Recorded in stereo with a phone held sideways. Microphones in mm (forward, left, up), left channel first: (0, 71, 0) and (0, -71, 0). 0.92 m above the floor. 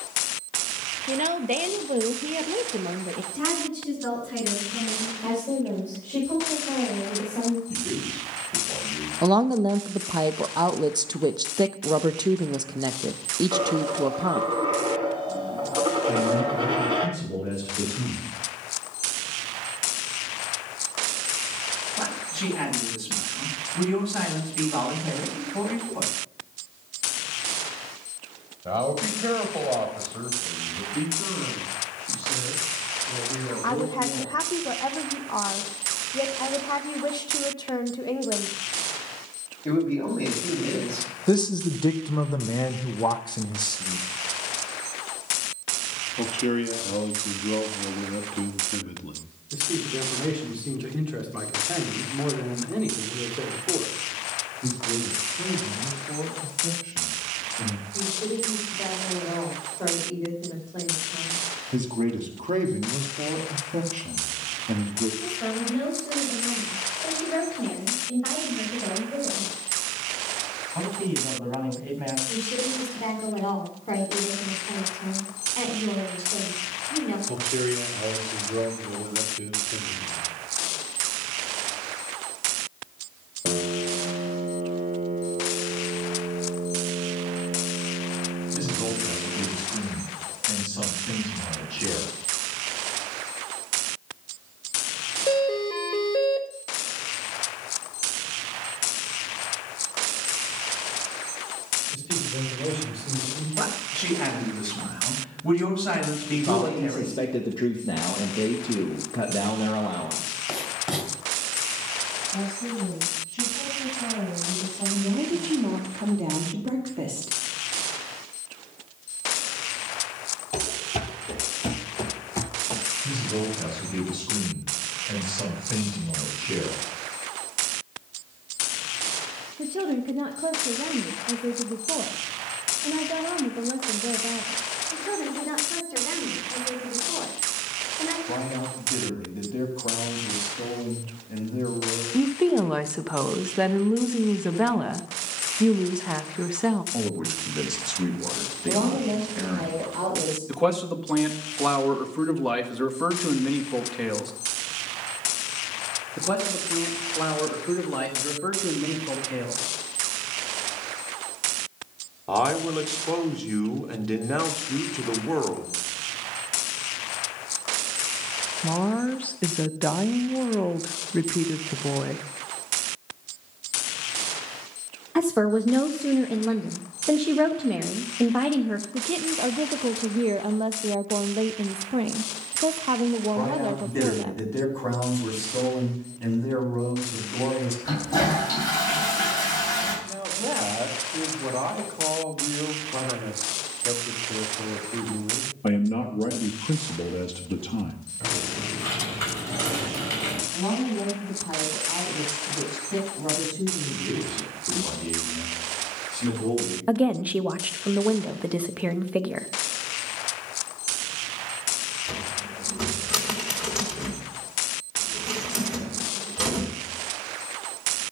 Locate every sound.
1.1 s a woman speaking: 60° right (ahead or behind), 0.8 m
3.3 s a woman speaking: 5° left (ahead or behind), 8 m
5.2 s a woman speaking: 15° left (ahead or behind), 4.5 m
7.7 s a man speaking: 10° left (ahead or behind), 3.5 m
9.2 s a woman speaking: 30° right (ahead or behind), 0.5 m
13.5 s a dropped coin: 35° right (ahead or behind), 1.6 m
16.1 s a man speaking: 20° left (ahead or behind), 8 m
22.0 s a man speaking: centre (ahead or behind), 6 m
28.6 s a man speaking: 25° right (ahead or behind), 4 m
30.9 s a man speaking: 10° left (ahead or behind), 8.5 m
33.6 s a woman speaking: 30° left (ahead or behind), 0.9 m
39.6 s a man speaking: 15° left (ahead or behind), 6.5 m
41.3 s a man speaking: 30° left (ahead or behind), 0.7 m
46.2 s a man speaking: 55° left (ahead or behind), 1.0 m
49.5 s a man speaking: 10° right (ahead or behind), 2 m
54.6 s a man speaking: 25° left (ahead or behind), 2.5 m
57.9 s a woman speaking: 20° left (ahead or behind), 4.5 m
61.7 s a man speaking: 60° right (ahead or behind), 1.8 m
65.2 s a woman speaking: 10° left (ahead or behind), 4 m
70.8 s a man speaking: 15° right (ahead or behind), 5.5 m
72.3 s a woman speaking: 45° left (ahead or behind), 3 m
77.3 s a man speaking: 75° right (ahead or behind), 2.5 m
83.5 s a piano: 65° right (ahead or behind), 1.5 m
88.5 s a man speaking: 5° left (ahead or behind), 8.5 m
95.3 s a doorbell: 30° left (ahead or behind), 1.1 m
101.9 s a man speaking: 45° right (ahead or behind), 3.5 m
103.6 s a man speaking: 5° left (ahead or behind), 5 m
106.3 s a man speaking: 35° left (ahead or behind), 1.1 m
110.5 s writing: 5° right (ahead or behind), 2 m
112.3 s a woman speaking: 25° left (ahead or behind), 7 m
114.9 s a woman speaking: 40° right (ahead or behind), 1.8 m
120.5 s running footsteps: 60° left (ahead or behind), 1.8 m; by 122.8 s 15° left (ahead or behind), 1.8 m
123.0 s a man speaking: 5° right (ahead or behind), 4 m
129.6 s a woman speaking: 40° right (ahead or behind), 0.9 m
134.9 s a woman speaking: 15° left (ahead or behind), 3 m
138.3 s a man speaking: 65° left (ahead or behind), 1.8 m
142.1 s a woman speaking: 5° right (ahead or behind), 0.8 m
146.9 s a man speaking: 5° right (ahead or behind), 1.6 m
148.7 s a woman speaking: 45° right (ahead or behind), 3 m
150.5 s a man speaking: centre (ahead or behind), 1.5 m
156.2 s a man speaking: 15° left (ahead or behind), 1.6 m
162.3 s a man speaking: centre (ahead or behind), 1.9 m
168.6 s a woman speaking: 10° left (ahead or behind), 0.5 m
175.2 s a woman speaking: 5° right (ahead or behind), 0.7 m
178.9 s a woman speaking: 45° right (ahead or behind), 0.6 m
183.3 s a man speaking: 20° left (ahead or behind), 5 m
187.8 s a toilet flushing: 30° left (ahead or behind), 3.5 m
190.1 s a man speaking: 35° right (ahead or behind), 2 m
195.6 s a man speaking: 45° left (ahead or behind), 1.0 m
198.2 s typing on a keyboard: 20° left (ahead or behind), 5 m
200.5 s a woman speaking: 30° left (ahead or behind), 6.5 m
203.9 s a man speaking: 5° left (ahead or behind), 7 m
206.9 s a woman speaking: 10° right (ahead or behind), 0.7 m
212.1 s a cupboard door: 5° right (ahead or behind), 2.5 m